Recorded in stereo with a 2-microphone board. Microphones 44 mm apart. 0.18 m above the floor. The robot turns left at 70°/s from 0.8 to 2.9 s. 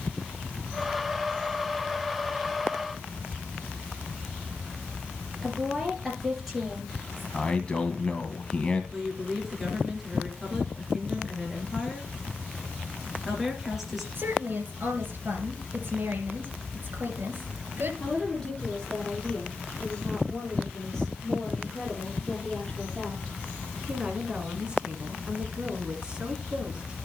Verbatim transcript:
A boy of fifteen. I don't know. He ain't. Will you believe the government of a republic, a kingdom, and an empire? Albert cast his... Certainly it's honest fun, it's merriment, it's quaintness. Good. However ridiculous that idea, it is not one of the things more incredible than the actual fact. He might have gone on his table, and the girl who had so filled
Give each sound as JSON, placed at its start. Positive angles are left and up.
{"t": 5.4, "sound": "a woman speaking", "side_deg": 0, "distance_m": 4.0}
{"t": 7.3, "sound": "a man speaking", "side_deg": 20, "distance_m": 1.2}
{"t": 8.9, "sound": "a woman speaking", "side_deg": -5, "distance_m": 3.0}
{"t": 14.2, "sound": "a woman speaking", "side_deg": -60, "distance_m": 3.0}
{"t": 18.0, "sound": "a woman speaking", "side_deg": 15, "distance_m": 5.5}
{"t": 23.9, "sound": "a woman speaking", "side_deg": -20, "distance_m": 2.0}